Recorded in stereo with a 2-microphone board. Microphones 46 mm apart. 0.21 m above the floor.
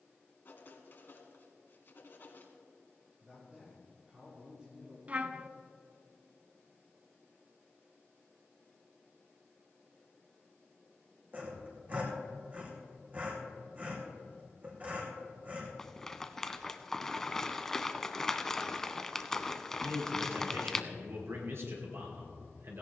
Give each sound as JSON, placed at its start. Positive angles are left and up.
{"t": 0.5, "sound": "writing", "side_deg": 50, "distance_m": 2.5}
{"t": 3.2, "sound": "a man speaking", "side_deg": -20, "distance_m": 6.0}
{"t": 5.1, "sound": "a trumpet", "side_deg": -30, "distance_m": 0.6}
{"t": 11.3, "sound": "sawing", "side_deg": -35, "distance_m": 3.5}
{"t": 15.8, "sound": "a rattle", "side_deg": 10, "distance_m": 0.6}
{"t": 19.8, "sound": "a man speaking", "side_deg": -60, "distance_m": 3.5}